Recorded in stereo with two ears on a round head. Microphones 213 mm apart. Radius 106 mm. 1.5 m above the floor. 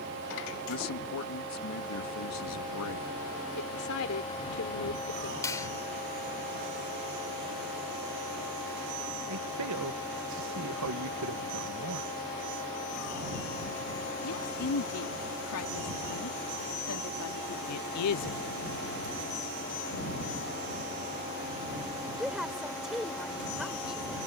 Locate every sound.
0.7 s a man speaking: 75° left (ahead or behind)
3.5 s a woman speaking: 65° left (ahead or behind)
5.4 s a finger snap: 15° left (ahead or behind)
9.3 s a man speaking: 75° right (ahead or behind)
14.2 s a woman speaking: 75° left (ahead or behind)
17.7 s a man speaking: 75° left (ahead or behind)
22.2 s a woman speaking: centre (ahead or behind)